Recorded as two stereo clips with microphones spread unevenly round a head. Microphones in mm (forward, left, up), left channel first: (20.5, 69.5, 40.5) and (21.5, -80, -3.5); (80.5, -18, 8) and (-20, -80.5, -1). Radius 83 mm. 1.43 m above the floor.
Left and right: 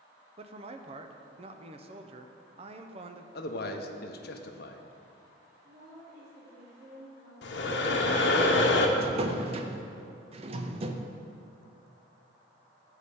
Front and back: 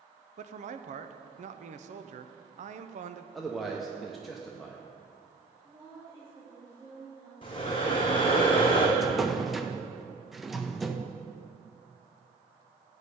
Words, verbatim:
But for my part, not being a soldier, I am fond of. Otherwise, it is justified.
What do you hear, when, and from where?
0.4 s a man speaking: 135° right, 0.7 m
3.4 s a man speaking: 125° left, 0.8 m
5.6 s a woman speaking: 95° right, 3 m
7.4 s breathing: 95° left, 0.9 m
9.0 s a drawer: 50° right, 0.6 m